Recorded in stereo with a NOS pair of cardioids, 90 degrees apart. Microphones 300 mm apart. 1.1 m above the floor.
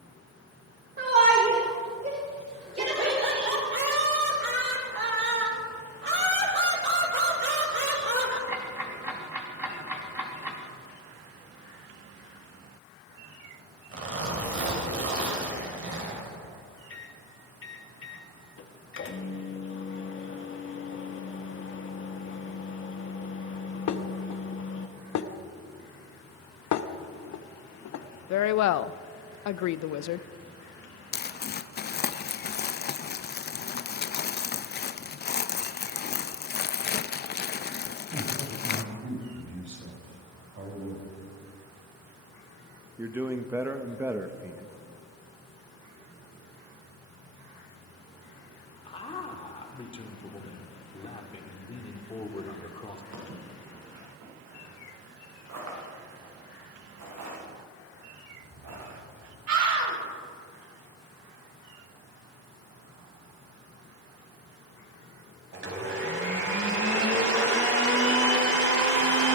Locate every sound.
1.0 s a shout: 35° right, 2.5 m; by 3.5 s 15° right, 6.5 m
2.8 s laughter: 40° right, 5 m
8.5 s ticking: 5° right, 4.5 m
13.9 s a zipper: 45° right, 5.5 m
16.9 s a microwave: 45° left, 2 m
23.9 s dishes clattering: 65° left, 1.0 m
28.3 s a woman speaking: 70° left, 0.6 m
31.1 s crumpling: 35° left, 0.6 m
38.1 s a man speaking: 40° right, 5 m
43.0 s a man speaking: 10° right, 0.9 m
48.9 s a man speaking: 20° left, 2.5 m
53.1 s footsteps: 65° right, 6 m
59.5 s a scream: 65° right, 4.5 m
65.5 s a blender: 40° right, 4.5 m